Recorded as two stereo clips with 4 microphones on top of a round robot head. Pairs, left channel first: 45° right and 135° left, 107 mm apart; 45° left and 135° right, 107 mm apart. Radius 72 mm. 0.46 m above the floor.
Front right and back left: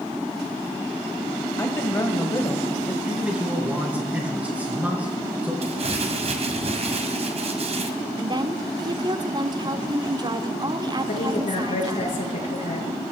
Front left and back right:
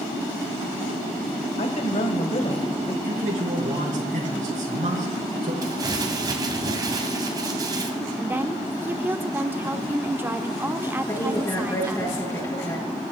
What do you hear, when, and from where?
1.6 s a woman speaking: 20° left, 3 m
3.0 s a man speaking: 145° right, 6 m
5.6 s crumpling: 165° left, 2 m
8.2 s a woman speaking: 160° left, 1.3 m
11.1 s a woman speaking: 25° right, 7 m